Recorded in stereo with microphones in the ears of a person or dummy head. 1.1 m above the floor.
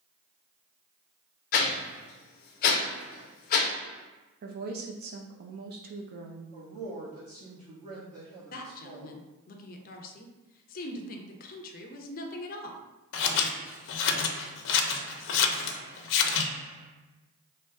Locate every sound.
1.5 s a whoosh: 50° left (ahead or behind), 0.5 m
4.4 s a woman speaking: 45° right (ahead or behind), 0.6 m
6.5 s a woman speaking: 30° right (ahead or behind), 1.7 m
8.5 s a woman speaking: 45° left (ahead or behind), 0.6 m
13.1 s scissors: 65° left (ahead or behind), 0.6 m